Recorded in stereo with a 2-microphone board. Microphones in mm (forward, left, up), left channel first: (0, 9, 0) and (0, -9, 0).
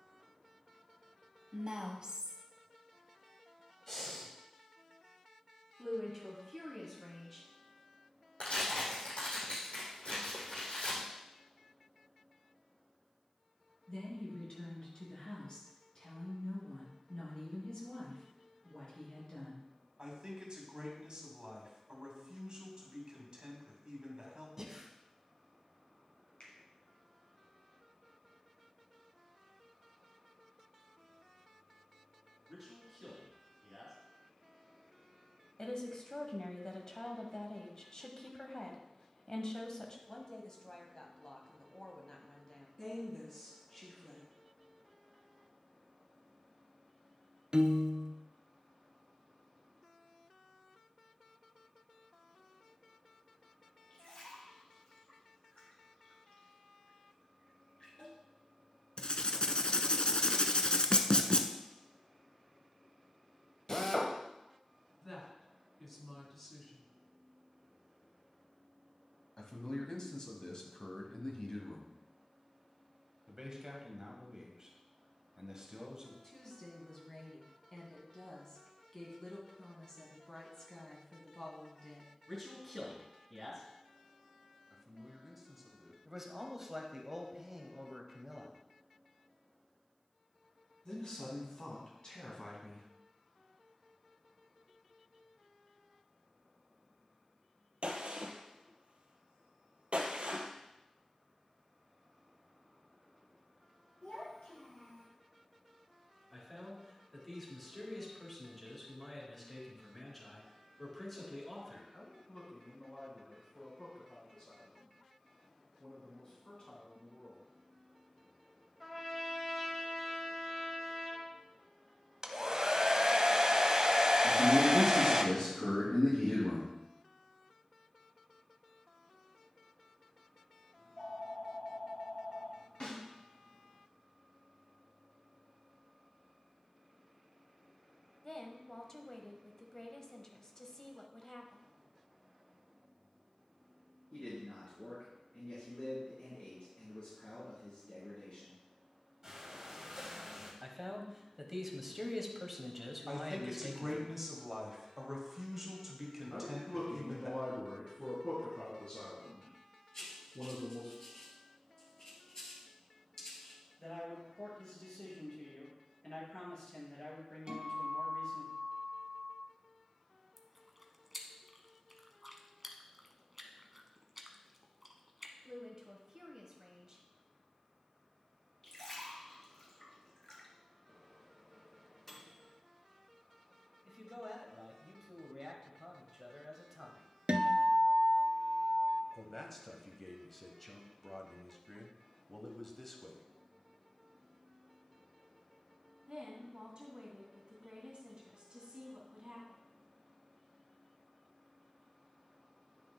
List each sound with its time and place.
1.5 s a woman speaking: 45° right (ahead or behind), 1.2 m
3.9 s breathing: 20° left (ahead or behind), 1.7 m
5.8 s a woman speaking: centre (ahead or behind), 1.4 m
8.4 s tearing paper: 75° left (ahead or behind), 4 m
13.9 s a woman speaking: 50° left (ahead or behind), 4 m
20.0 s a man speaking: 50° right (ahead or behind), 2 m
24.6 s breathing: 30° right (ahead or behind), 1.2 m
26.4 s a finger snap: 60° left (ahead or behind), 2.5 m
32.5 s a man speaking: 10° left (ahead or behind), 2 m
35.6 s a woman speaking: 35° left (ahead or behind), 1.1 m
40.1 s a woman speaking: 40° left (ahead or behind), 1.4 m
42.8 s a woman speaking: 30° left (ahead or behind), 2.5 m
47.5 s a piano: 45° right (ahead or behind), 0.7 m
53.9 s a splash: 70° left (ahead or behind), 4.5 m
59.0 s writing: 60° left (ahead or behind), 0.6 m
63.7 s a drill: 30° left (ahead or behind), 1.0 m
65.0 s a woman speaking: 15° left (ahead or behind), 3 m
69.4 s a man speaking: 40° left (ahead or behind), 1.5 m
73.3 s a man speaking: 35° right (ahead or behind), 1.6 m
76.2 s a woman speaking: 35° left (ahead or behind), 2 m
82.3 s a man speaking: centre (ahead or behind), 3 m
84.7 s a man speaking: 10° right (ahead or behind), 1.3 m
86.0 s a man speaking: 15° right (ahead or behind), 1.1 m
90.8 s a man speaking: 50° left (ahead or behind), 2 m
97.8 s a gunshot: 75° right (ahead or behind), 1.2 m
104.0 s a child speaking: 75° left (ahead or behind), 4 m
106.3 s a man speaking: 5° left (ahead or behind), 3 m
111.9 s a man speaking: 40° left (ahead or behind), 3.5 m
118.8 s a trumpet: centre (ahead or behind), 1.4 m
122.2 s a hair dryer: 35° right (ahead or behind), 0.7 m
124.2 s a man speaking: 50° left (ahead or behind), 4 m
130.8 s a phone ringing: 55° left (ahead or behind), 4.5 m
132.8 s a snare drum: 55° left (ahead or behind), 3 m
138.2 s a woman speaking: 30° left (ahead or behind), 1.0 m
144.1 s a man speaking: 65° left (ahead or behind), 4 m
149.2 s breathing: 25° right (ahead or behind), 1.7 m
150.6 s a man speaking: 5° right (ahead or behind), 1.2 m
153.1 s a man speaking: 10° right (ahead or behind), 1.6 m
156.3 s a man speaking: 55° left (ahead or behind), 2.5 m
159.9 s writing: 30° left (ahead or behind), 2.5 m
163.8 s a man speaking: 55° left (ahead or behind), 4.5 m
167.5 s a guitar: 50° right (ahead or behind), 1.9 m
170.4 s chewing: 10° right (ahead or behind), 0.9 m
175.4 s a woman speaking: 30° right (ahead or behind), 1.6 m
178.6 s a splash: 30° left (ahead or behind), 1.9 m
180.9 s a microwave: 15° left (ahead or behind), 2.5 m
183.8 s a man speaking: 15° right (ahead or behind), 1.2 m
187.3 s a guitar: 65° right (ahead or behind), 0.7 m
189.1 s a man speaking: 10° left (ahead or behind), 1.1 m
196.1 s a woman speaking: 55° right (ahead or behind), 2.5 m